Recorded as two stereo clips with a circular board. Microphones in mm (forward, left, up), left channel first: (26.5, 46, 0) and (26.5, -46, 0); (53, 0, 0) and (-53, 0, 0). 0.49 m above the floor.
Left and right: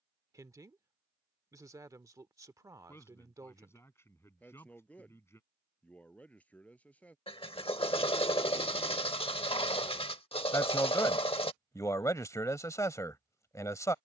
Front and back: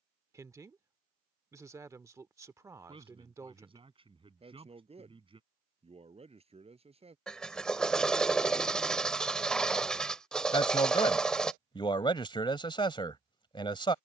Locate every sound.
0.3 s a woman speaking: 130° right
2.9 s a man speaking: 150° left
4.4 s a man speaking: 165° left
7.3 s a drill: 85° left
10.5 s a man speaking: 35° left